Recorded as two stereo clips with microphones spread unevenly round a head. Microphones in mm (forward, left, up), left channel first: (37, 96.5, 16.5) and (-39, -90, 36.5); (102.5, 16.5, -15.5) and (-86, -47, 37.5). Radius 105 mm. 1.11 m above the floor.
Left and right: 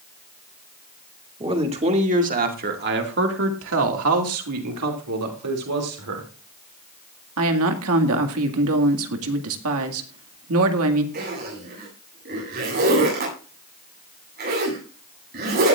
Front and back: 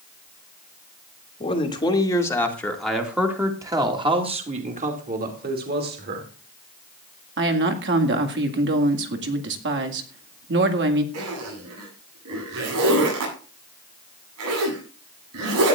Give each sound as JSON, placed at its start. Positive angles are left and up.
{"t": 1.4, "sound": "a man speaking", "azimuth_deg": -45, "distance_m": 2.5}
{"t": 7.4, "sound": "a woman speaking", "azimuth_deg": -125, "distance_m": 2.0}
{"t": 11.1, "sound": "a zipper", "azimuth_deg": -155, "distance_m": 9.0}